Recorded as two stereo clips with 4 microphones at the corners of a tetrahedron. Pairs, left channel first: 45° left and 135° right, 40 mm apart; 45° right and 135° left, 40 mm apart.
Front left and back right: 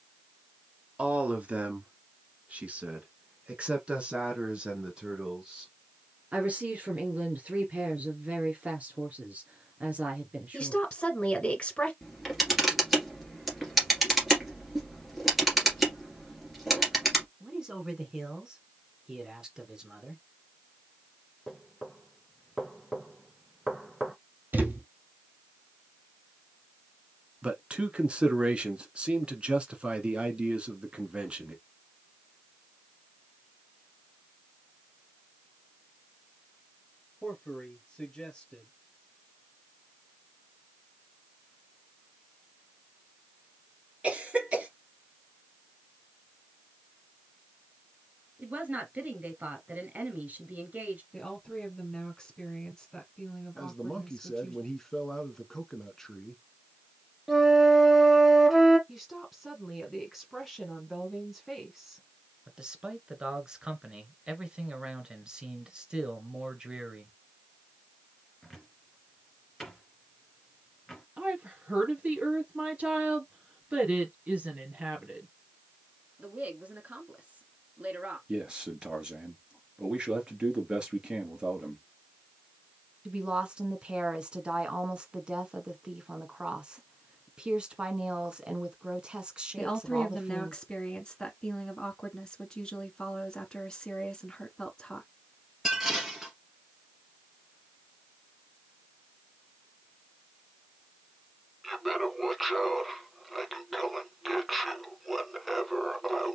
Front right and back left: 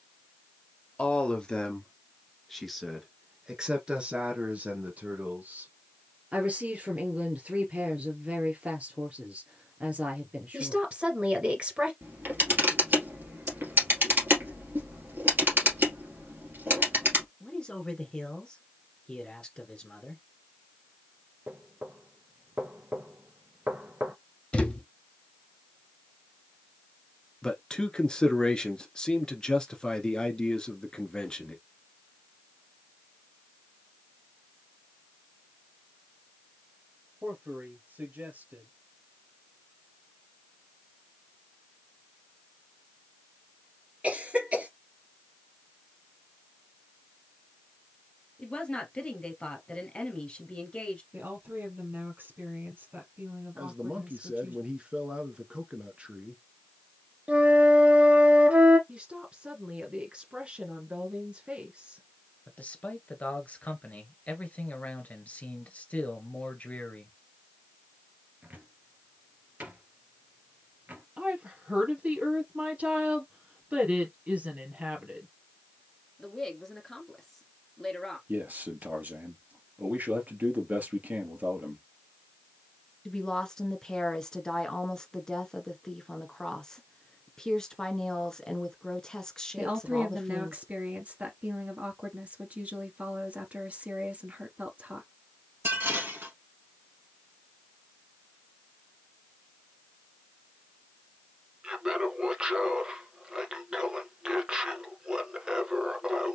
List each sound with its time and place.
1.0 s a man speaking: 95° right, 1.9 m; by 5.7 s 155° left, 2 m
6.3 s a woman speaking: 175° right, 2 m
10.5 s a woman speaking: 90° left, 2.0 m
12.0 s a camera shutter: 140° left, 2.5 m
17.4 s a man speaking: 85° right, 1.9 m
21.5 s knocking: 140° left, 1.4 m
24.5 s a thud: 105° right, 1.8 m
27.4 s a man speaking: 100° right, 1.3 m
37.2 s a man speaking: 120° left, 2.5 m
44.0 s a cough: straight behind, 2.5 m
48.4 s a woman speaking: 100° right, 2.5 m
51.1 s a woman speaking: 115° left, 3 m
53.6 s a man speaking: 115° left, 1.3 m
57.3 s a flute: 140° left, 1.0 m
58.9 s a woman speaking: 145° left, 1.4 m
62.5 s a man speaking: 75° right, 1.6 m
68.4 s a cupboard door: 130° left, 1.9 m
71.2 s a woman speaking: straight behind, 3 m
76.2 s a woman speaking: 120° right, 1.8 m
78.3 s a man speaking: 165° left, 2.5 m
83.0 s a woman speaking: 100° right, 1.2 m
89.6 s a woman speaking: 105° left, 1.4 m
95.7 s dishes clattering: 150° left, 2 m
101.6 s laughter: 140° left, 1.1 m